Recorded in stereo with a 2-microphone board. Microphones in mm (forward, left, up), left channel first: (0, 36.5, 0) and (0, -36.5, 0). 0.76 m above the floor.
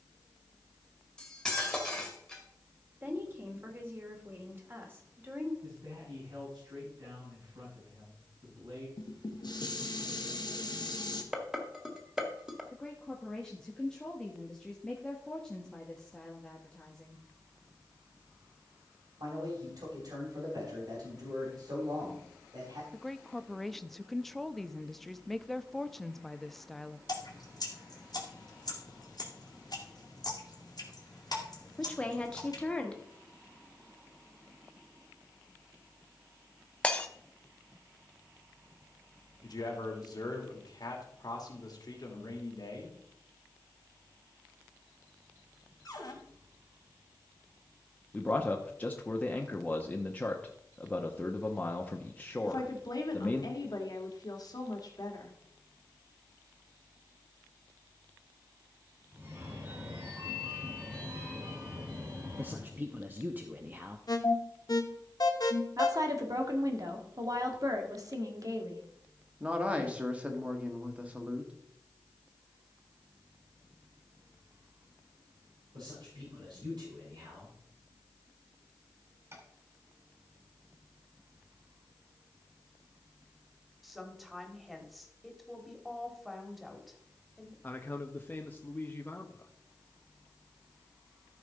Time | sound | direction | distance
1.2 | cutlery clinking | 10° left (ahead or behind) | 2 m
3.0 | a woman speaking | 30° right (ahead or behind) | 2 m
5.6 | a man speaking | 70° right (ahead or behind) | 6 m
9.0 | dishes clattering | 75° left (ahead or behind) | 1.3 m
11.3 | dishes clattering | 10° right (ahead or behind) | 1.6 m
12.7 | a woman speaking | 10° left (ahead or behind) | 1.3 m
19.2 | a man speaking | 60° right (ahead or behind) | 3 m
22.9 | a woman speaking | centre (ahead or behind) | 0.5 m
27.1 | dripping | 65° left (ahead or behind) | 2.5 m
31.8 | a woman speaking | 15° left (ahead or behind) | 1.4 m
36.8 | breaking glass | 15° left (ahead or behind) | 0.8 m
39.4 | a man speaking | 60° left (ahead or behind) | 2.5 m
45.9 | a cupboard door | 55° left (ahead or behind) | 2.5 m
48.1 | a man speaking | 20° left (ahead or behind) | 0.8 m
52.4 | a woman speaking | 60° left (ahead or behind) | 1.9 m
59.1 | a phone ringing | 35° right (ahead or behind) | 5 m
62.4 | a man speaking | 25° right (ahead or behind) | 0.7 m
64.1 | an alarm | 60° left (ahead or behind) | 1.3 m
65.8 | a woman speaking | 50° right (ahead or behind) | 1.8 m
69.4 | a man speaking | 20° right (ahead or behind) | 1.6 m
75.7 | a man speaking | 75° right (ahead or behind) | 4 m
79.3 | tapping | 35° right (ahead or behind) | 2 m
83.8 | a woman speaking | centre (ahead or behind) | 1.9 m
87.6 | a man speaking | 25° left (ahead or behind) | 0.8 m